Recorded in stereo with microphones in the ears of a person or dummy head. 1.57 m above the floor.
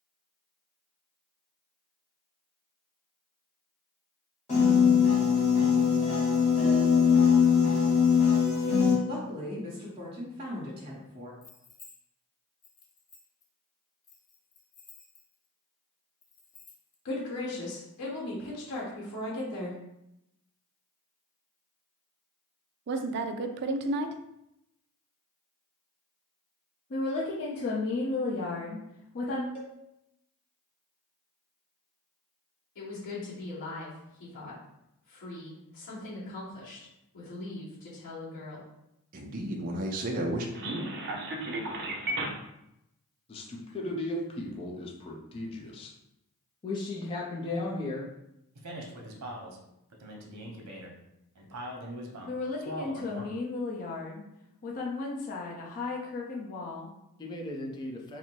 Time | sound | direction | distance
4.5 | a piano | 35° left (ahead or behind) | 1.6 m
9.1 | a woman speaking | 30° right (ahead or behind) | 1.3 m
11.4 | keys jangling | 20° left (ahead or behind) | 1.1 m
17.1 | a woman speaking | 75° left (ahead or behind) | 1.5 m
22.9 | a woman speaking | 60° right (ahead or behind) | 0.5 m
26.9 | a woman speaking | 50° left (ahead or behind) | 0.8 m
29.6 | a cowbell | 30° left (ahead or behind) | 0.7 m
32.8 | a woman speaking | 75° left (ahead or behind) | 2 m
39.1 | a man speaking | 45° right (ahead or behind) | 0.6 m
40.5 | a man speaking | 55° right (ahead or behind) | 0.8 m
43.3 | a man speaking | 25° left (ahead or behind) | 0.9 m
46.6 | a woman speaking | 25° left (ahead or behind) | 0.6 m
48.5 | a man speaking | 85° right | 1.0 m
52.3 | a woman speaking | 45° left (ahead or behind) | 0.8 m
57.2 | a man speaking | 20° left (ahead or behind) | 0.7 m